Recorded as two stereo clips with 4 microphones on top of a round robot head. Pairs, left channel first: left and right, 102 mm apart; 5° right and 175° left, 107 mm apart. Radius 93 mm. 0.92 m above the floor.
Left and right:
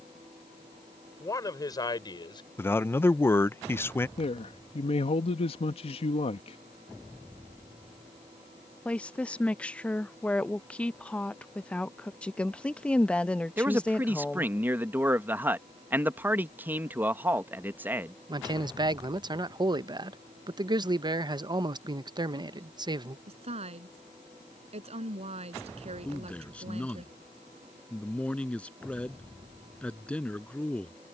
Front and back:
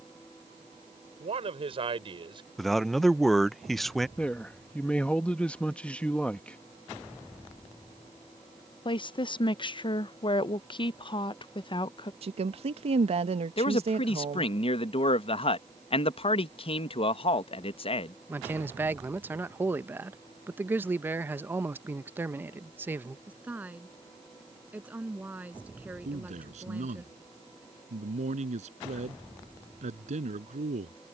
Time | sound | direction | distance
1.2 | a man speaking | 145° left | ?
2.6 | a man speaking | 80° left | ?
4.2 | a man speaking | 70° left | ?
8.8 | a woman speaking | 15° left | ?
12.2 | a woman speaking | 170° left | ?
13.6 | a man speaking | 20° right | ?
18.3 | a man speaking | 120° right | ?
23.3 | a woman speaking | 110° right | ?
26.1 | a man speaking | 170° left | ?